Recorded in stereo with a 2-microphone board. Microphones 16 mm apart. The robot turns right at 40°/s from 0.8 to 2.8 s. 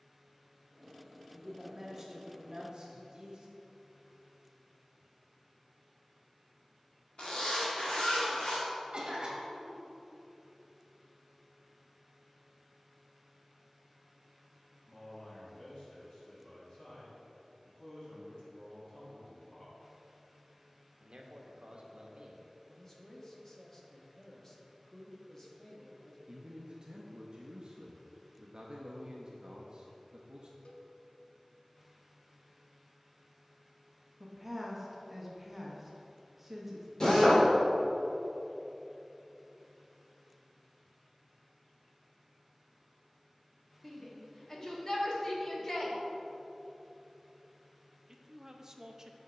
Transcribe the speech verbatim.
Quindi per me resta più claro se mi diz. All iron bedsteads stood by the side, enclosed on which were all tumblers and pots. And therefore the cause of well-being. But his great success in Paris proved his fame as well. Even in the Temple of Jerusalem, the Babylonian gods, the host. The past is past, since it's leaving, and you'll never see me again. If you have a small chicken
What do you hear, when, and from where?
1.3 s a man speaking: 170° left, 1.2 m; by 3.5 s 130° right, 1.2 m
7.2 s a zipper: 65° left (ahead or behind), 1.7 m
8.9 s a cough: 40° right (ahead or behind), 1.4 m
14.9 s a man speaking: 40° left (ahead or behind), 1.3 m
21.0 s a man speaking: 55° right (ahead or behind), 0.9 m
22.7 s a man speaking: 25° left (ahead or behind), 1.0 m
26.3 s a man speaking: 40° right (ahead or behind), 0.6 m
30.6 s a cowbell: 65° left (ahead or behind), 0.8 m
34.2 s a woman speaking: 5° right (ahead or behind), 1.0 m
37.0 s a drill: 35° left (ahead or behind), 2 m
43.8 s a shout: 30° left (ahead or behind), 1.4 m
48.1 s a man speaking: 25° right (ahead or behind), 0.5 m